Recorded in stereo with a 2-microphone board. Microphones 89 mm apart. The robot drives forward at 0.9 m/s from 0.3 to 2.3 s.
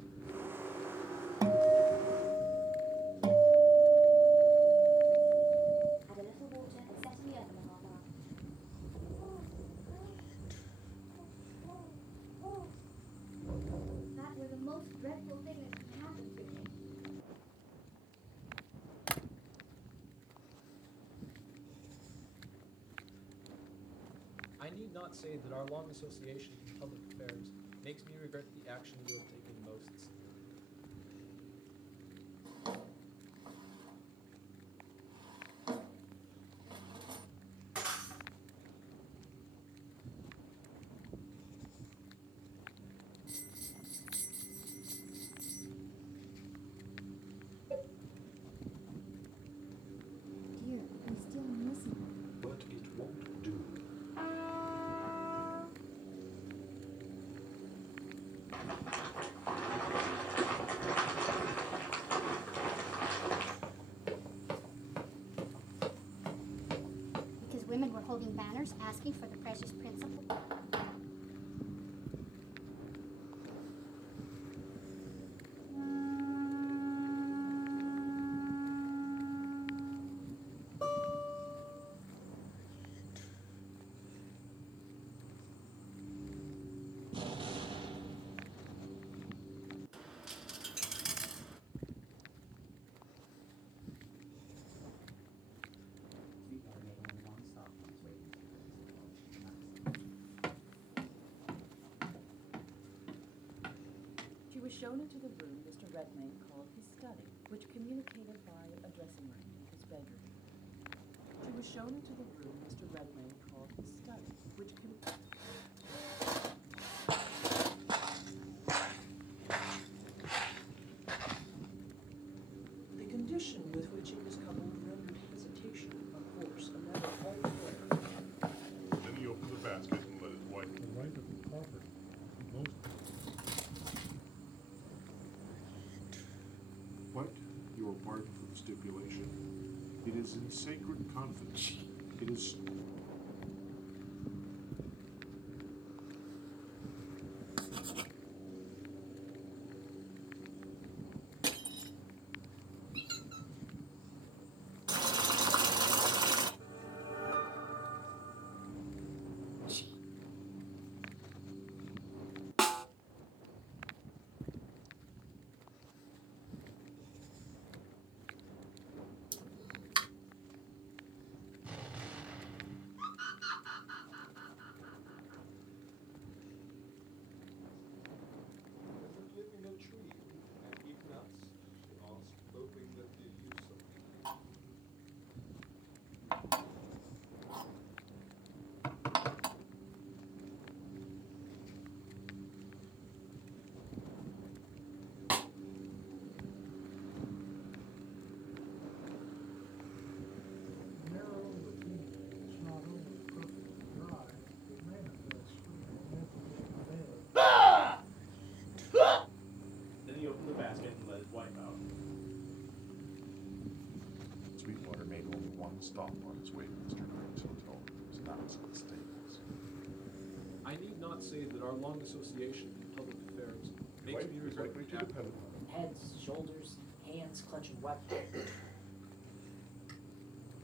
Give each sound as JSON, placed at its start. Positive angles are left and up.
{"t": 1.4, "sound": "a guitar", "side_deg": -40, "distance_m": 0.5}
{"t": 3.2, "sound": "a guitar", "side_deg": -55, "distance_m": 2.0}
{"t": 6.1, "sound": "a woman speaking", "side_deg": -15, "distance_m": 3.5}
{"t": 8.4, "sound": "a bird", "side_deg": -5, "distance_m": 8.5}
{"t": 14.2, "sound": "a woman speaking", "side_deg": -20, "distance_m": 3.0}
{"t": 19.1, "sound": "tapping", "side_deg": 15, "distance_m": 0.8}
{"t": 24.6, "sound": "a man speaking", "side_deg": 5, "distance_m": 1.3}
{"t": 29.1, "sound": "a clink", "side_deg": -65, "distance_m": 3.0}
{"t": 32.5, "sound": "a drawer", "side_deg": -60, "distance_m": 1.3}
{"t": 37.8, "sound": "breaking glass", "side_deg": -10, "distance_m": 5.0}
{"t": 43.3, "sound": "a bell", "side_deg": -5, "distance_m": 9.0}
{"t": 47.7, "sound": "a cowbell", "side_deg": -5, "distance_m": 1.6}
{"t": 50.6, "sound": "a woman speaking", "side_deg": -65, "distance_m": 3.5}
{"t": 52.4, "sound": "a man speaking", "side_deg": -10, "distance_m": 5.5}
{"t": 54.1, "sound": "a trumpet", "side_deg": -10, "distance_m": 6.5}
{"t": 58.5, "sound": "a rattle", "side_deg": 20, "distance_m": 8.5}
{"t": 63.6, "sound": "running footsteps", "side_deg": -10, "distance_m": 5.5}
{"t": 67.4, "sound": "a woman speaking", "side_deg": -35, "distance_m": 1.6}
{"t": 70.3, "sound": "knocking", "side_deg": -70, "distance_m": 2.5}
{"t": 75.7, "sound": "a flute", "side_deg": -45, "distance_m": 1.1}
{"t": 80.8, "sound": "a guitar", "side_deg": -5, "distance_m": 8.0}
{"t": 87.1, "sound": "an explosion", "side_deg": -85, "distance_m": 3.0}
{"t": 89.9, "sound": "a dropped coin", "side_deg": -5, "distance_m": 1.1}
{"t": 96.4, "sound": "a man speaking", "side_deg": 5, "distance_m": 5.0}
{"t": 99.9, "sound": "footsteps", "side_deg": 20, "distance_m": 0.7}
{"t": 104.5, "sound": "a woman speaking", "side_deg": -25, "distance_m": 1.2}
{"t": 111.4, "sound": "a woman speaking", "side_deg": -40, "distance_m": 2.0}
{"t": 115.0, "sound": "a drill", "side_deg": -30, "distance_m": 3.5}
{"t": 117.1, "sound": "footsteps", "side_deg": -80, "distance_m": 1.2}
{"t": 122.9, "sound": "a woman speaking", "side_deg": 0, "distance_m": 5.5}
{"t": 126.9, "sound": "footsteps", "side_deg": 20, "distance_m": 0.6}
{"t": 129.0, "sound": "a man speaking", "side_deg": -5, "distance_m": 1.3}
{"t": 130.8, "sound": "a man speaking", "side_deg": 0, "distance_m": 1.2}
{"t": 132.8, "sound": "tearing paper", "side_deg": -50, "distance_m": 4.0}
{"t": 137.1, "sound": "a man speaking", "side_deg": -30, "distance_m": 1.8}
{"t": 141.5, "sound": "whispering", "side_deg": -20, "distance_m": 0.9}
{"t": 147.6, "sound": "writing", "side_deg": -80, "distance_m": 0.8}
{"t": 151.4, "sound": "crushing", "side_deg": -50, "distance_m": 1.9}
{"t": 152.9, "sound": "a squeak", "side_deg": -65, "distance_m": 2.5}
{"t": 154.9, "sound": "boiling", "side_deg": -55, "distance_m": 1.5}
{"t": 156.6, "sound": "a whoosh", "side_deg": -35, "distance_m": 4.0}
{"t": 159.7, "sound": "whispering", "side_deg": -25, "distance_m": 1.1}
{"t": 162.6, "sound": "a snare drum", "side_deg": 0, "distance_m": 0.8}
{"t": 169.3, "sound": "a pop", "side_deg": -65, "distance_m": 1.0}
{"t": 171.6, "sound": "an explosion", "side_deg": -15, "distance_m": 1.3}
{"t": 173.0, "sound": "a scream", "side_deg": 10, "distance_m": 4.5}
{"t": 179.0, "sound": "a man speaking", "side_deg": -5, "distance_m": 6.0}
{"t": 184.2, "sound": "cutlery clinking", "side_deg": -55, "distance_m": 1.4}
{"t": 188.8, "sound": "knocking", "side_deg": 25, "distance_m": 1.4}
{"t": 195.3, "sound": "a snare drum", "side_deg": -20, "distance_m": 1.0}
{"t": 200.9, "sound": "a man speaking", "side_deg": 10, "distance_m": 9.5}
{"t": 207.3, "sound": "a scream", "side_deg": -15, "distance_m": 1.4}
{"t": 210.1, "sound": "a man speaking", "side_deg": 0, "distance_m": 5.5}
{"t": 214.6, "sound": "a man speaking", "side_deg": -20, "distance_m": 1.7}
{"t": 220.6, "sound": "a man speaking", "side_deg": -20, "distance_m": 2.5}
{"t": 224.0, "sound": "a man speaking", "side_deg": -5, "distance_m": 1.6}
{"t": 225.7, "sound": "a man speaking", "side_deg": -20, "distance_m": 6.5}
{"t": 228.1, "sound": "throat clearing", "side_deg": -10, "distance_m": 6.0}